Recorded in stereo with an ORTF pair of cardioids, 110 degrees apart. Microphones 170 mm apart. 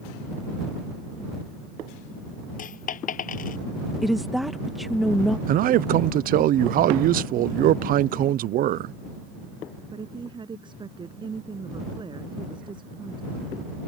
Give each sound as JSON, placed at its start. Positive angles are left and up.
{"t": 2.6, "sound": "a dropped coin", "azimuth_deg": 50}
{"t": 4.0, "sound": "a woman speaking", "azimuth_deg": 0}
{"t": 5.5, "sound": "a man speaking", "azimuth_deg": -60}
{"t": 9.9, "sound": "a woman speaking", "azimuth_deg": -25}